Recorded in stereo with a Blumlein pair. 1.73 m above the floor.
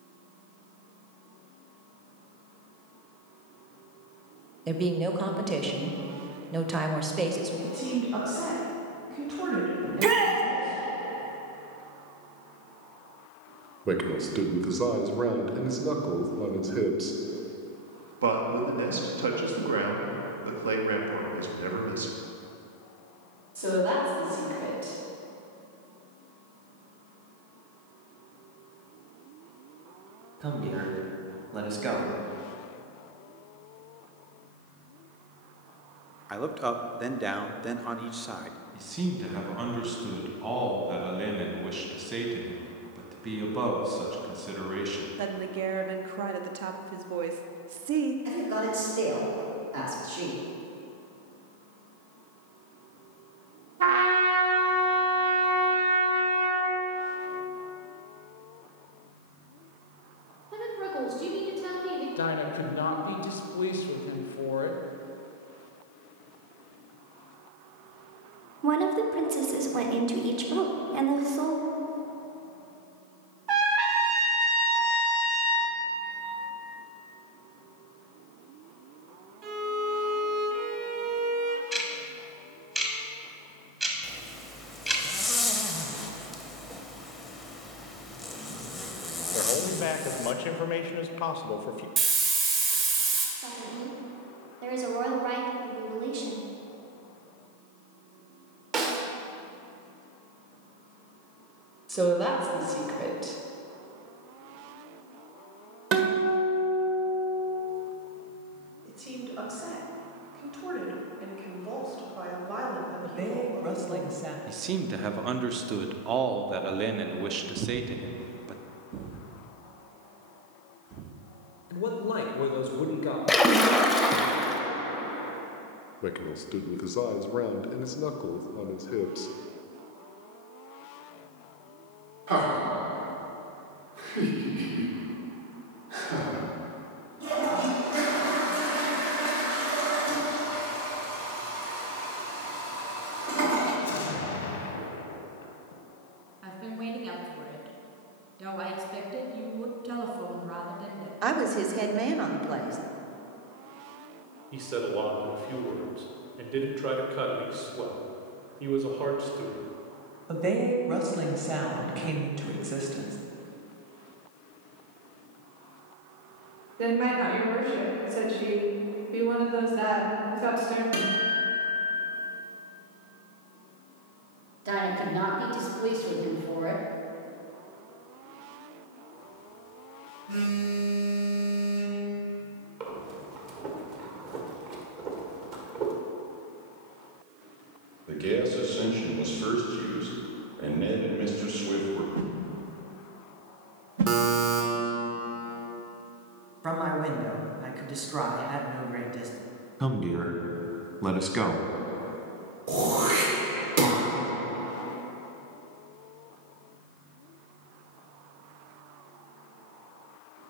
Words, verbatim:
There being no competition, no time or space, it seemed upset, contorted. Wekmo stood with his eyes round and his knuckles on his hips. But when the nest touches the ground, the clay rampart is never missing. So that's the secret. Come, dear. Let us go. I looked up, then down, then on each side. He seemed to have understood all that Olenin wished to say to him, but to be above such consideration. Suddenly Garabin cried at the top of his voice, "See!" "Have you got it still?" asked she. Lemon Ruggles, do you mean to tell me that Dinah could not be displeased with him for it? One of the princesses went into each boat, and the soul... They're holding back as much information as possible for future. Suddenly, there is a royal right of regulation. So that's the secret. It seemed upset, contorted, and convulsed by a violent upheaval. A big rustling sound. He seemed to have understood all that Olenin wished to say to him, but... And what light were those wooden gods? Wekmo stood with his eyes round and his knuckles on his hips. I've been waiting up for it. Though I expected you would telephone rather than that. I was his head man on the place. He said a lot in a few words, and didn't try to cut any swell. He was a hard steward. A vague rustling sound came into existence. Then might not your worship, said she, be one of those that, without stern. Dinah could not be displeased with him for it. The gas ascension was first used, and Ned and Mister Swift were... From my window, I could descry at no great distance. Come, dear, let us go.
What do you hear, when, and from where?
4.7 s a woman speaking: 15° right, 0.9 m
7.6 s a woman speaking: 25° right, 1.5 m
9.8 s a shout: 40° right, 1.3 m
13.8 s a man speaking: 25° right, 0.9 m
18.2 s a man speaking: 70° right, 0.8 m
23.6 s a woman speaking: 70° right, 2.5 m
30.4 s a man speaking: 35° right, 1.6 m
36.3 s a man speaking: 10° right, 0.5 m
38.7 s a man speaking: 20° right, 1.2 m
45.2 s a woman speaking: 55° right, 0.6 m
48.2 s a man speaking: 65° right, 1.8 m
53.8 s a trumpet: 60° right, 0.7 m
60.5 s a woman speaking: 35° right, 1.1 m
62.2 s a woman speaking: 65° left, 0.6 m
68.6 s a woman speaking: 40° right, 1.0 m
73.5 s a trumpet: 40° right, 1.2 m
79.4 s a violin: 30° right, 0.7 m
81.7 s ticking: 10° right, 0.9 m
84.0 s a zipper: 5° left, 0.7 m
89.3 s a man speaking: 45° left, 0.6 m
92.0 s a hiss: 35° right, 1.2 m
93.4 s a woman speaking: 45° right, 1.0 m
98.7 s a snare drum: 30° right, 0.9 m
101.9 s a woman speaking: 20° right, 1.0 m
105.9 s a guitar: 40° right, 1.5 m
108.8 s a woman speaking: 35° right, 1.4 m
113.0 s a woman speaking: 25° right, 1.1 m
114.5 s a man speaking: 35° right, 0.6 m
117.6 s breathing: 40° right, 0.6 m
121.7 s a man speaking: 60° left, 0.5 m
123.3 s a splash: 5° left, 0.7 m
126.0 s a man speaking: 45° left, 0.5 m
132.3 s laughter: 60° right, 2.5 m
137.2 s a toilet flushing: 70° right, 1.5 m
143.8 s an explosion: 65° left, 0.7 m
146.4 s a woman speaking: 30° right, 1.8 m
151.2 s a woman speaking: 35° right, 0.8 m
154.5 s a man speaking: 40° right, 1.2 m
160.3 s a woman speaking: 35° right, 1.6 m
166.8 s a woman speaking: 55° right, 2 m
170.9 s a guitar: 65° right, 1.1 m
174.7 s a woman speaking: 65° right, 1.5 m
179.1 s a phone buzzing: 65° right, 2.5 m
182.8 s breathing: 40° right, 1.2 m
188.1 s a man speaking: 50° right, 1.9 m
192.2 s a whoosh: 65° right, 0.7 m
194.1 s a buzzer: 40° right, 1.1 m
196.6 s a man speaking: 25° right, 1.4 m
199.8 s a man speaking: 10° right, 1.1 m
202.7 s throat clearing: 60° right, 2 m